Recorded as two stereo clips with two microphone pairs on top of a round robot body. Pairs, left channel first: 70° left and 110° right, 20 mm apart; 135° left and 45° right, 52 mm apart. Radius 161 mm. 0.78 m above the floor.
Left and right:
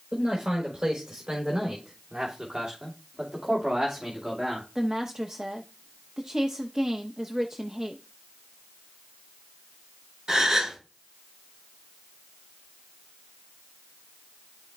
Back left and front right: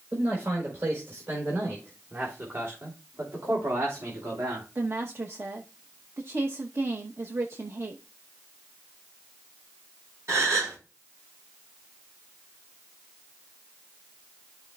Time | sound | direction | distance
0.1 | a man speaking | 85° right | 4 m
4.8 | a woman speaking | 70° right | 1.0 m
10.3 | a gasp | 60° right | 4.5 m